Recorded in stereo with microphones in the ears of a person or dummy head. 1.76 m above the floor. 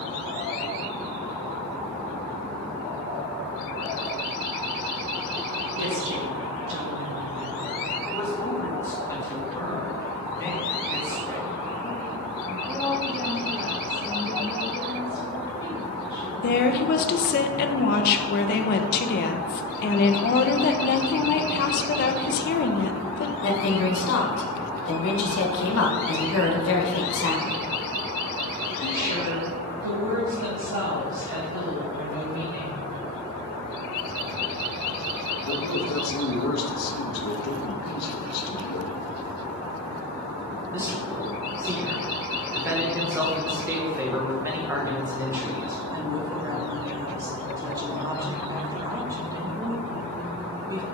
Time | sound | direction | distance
5.8 | a woman speaking | 75° right (ahead or behind) | 1.4 m
8.1 | a man speaking | 15° left (ahead or behind) | 2 m
12.7 | a woman speaking | 20° left (ahead or behind) | 1.8 m
16.4 | a woman speaking | 50° left (ahead or behind) | 0.8 m
23.4 | a woman speaking | 65° left (ahead or behind) | 1.4 m
28.8 | a woman speaking | 60° right (ahead or behind) | 2 m
35.4 | a man speaking | 80° left | 1.0 m
40.7 | a man speaking | 10° right (ahead or behind) | 0.9 m
45.9 | a woman speaking | 15° right (ahead or behind) | 1.2 m